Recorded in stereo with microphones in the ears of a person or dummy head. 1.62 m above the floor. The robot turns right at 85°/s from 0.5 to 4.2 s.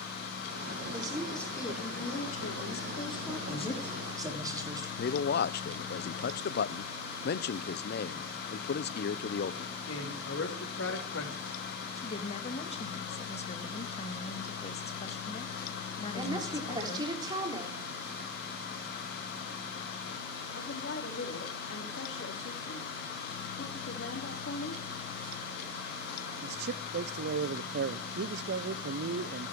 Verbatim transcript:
Mabel watched him as he touched a button, mentioned his name, and put his ear to the opening. In aristocratic country. She did never mention him, said Miss Raven, turning him to face his questioner. That must request you to tell me. I would like to do it. I'm pressure assistant. Could you present that for me? As Chip raced away over the prairie, he discovered a new and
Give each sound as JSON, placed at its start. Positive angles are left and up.
{"t": 0.9, "sound": "a woman speaking", "azimuth_deg": -35, "distance_m": 5.0}
{"t": 3.5, "sound": "a man speaking", "azimuth_deg": 135, "distance_m": 3.5}
{"t": 5.0, "sound": "a man speaking", "side_deg": 60, "distance_m": 0.9}
{"t": 9.9, "sound": "a man speaking", "side_deg": 80, "distance_m": 4.5}
{"t": 12.0, "sound": "a woman speaking", "side_deg": 35, "distance_m": 1.8}
{"t": 16.1, "sound": "a woman speaking", "side_deg": -25, "distance_m": 5.5}
{"t": 20.5, "sound": "a woman speaking", "side_deg": 70, "distance_m": 4.0}
{"t": 26.4, "sound": "a man speaking", "side_deg": -55, "distance_m": 0.6}